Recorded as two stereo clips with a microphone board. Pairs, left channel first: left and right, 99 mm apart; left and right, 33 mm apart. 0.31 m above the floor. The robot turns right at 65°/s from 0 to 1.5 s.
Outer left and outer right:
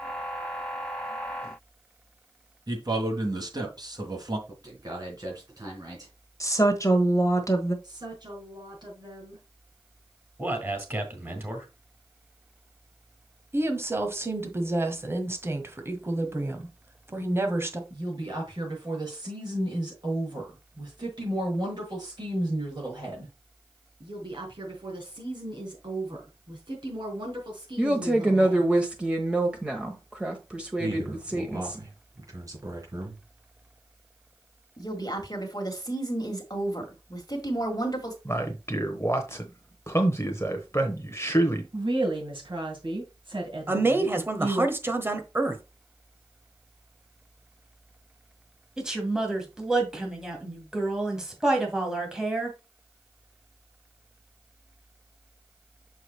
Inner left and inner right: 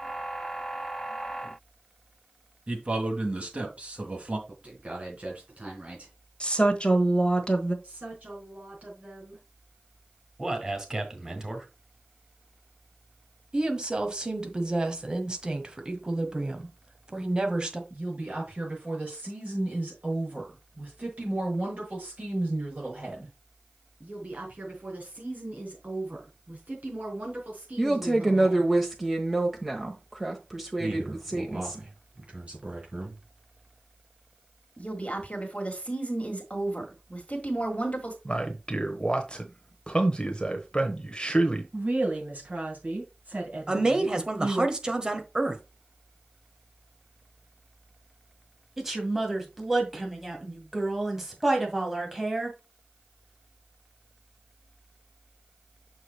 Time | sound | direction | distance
2.7 | a man speaking | 45° right (ahead or behind) | 1.8 m
4.5 | a man speaking | 40° right (ahead or behind) | 3.5 m
6.4 | a woman speaking | 30° left (ahead or behind) | 1.3 m
7.8 | a woman speaking | 45° right (ahead or behind) | 4 m
10.4 | a man speaking | 20° right (ahead or behind) | 2 m
13.5 | a woman speaking | 25° right (ahead or behind) | 1.4 m
17.9 | a woman speaking | 45° right (ahead or behind) | 5.5 m
24.0 | a woman speaking | 50° right (ahead or behind) | 3.5 m
27.8 | a woman speaking | 10° right (ahead or behind) | 1.0 m
30.8 | a man speaking | 35° right (ahead or behind) | 3 m
34.8 | a woman speaking | 40° left (ahead or behind) | 1.7 m
38.2 | a man speaking | 25° left (ahead or behind) | 1.0 m
41.7 | a woman speaking | 55° right (ahead or behind) | 2.5 m
43.7 | a man speaking | 25° right (ahead or behind) | 1.1 m
48.8 | a woman speaking | 5° right (ahead or behind) | 2 m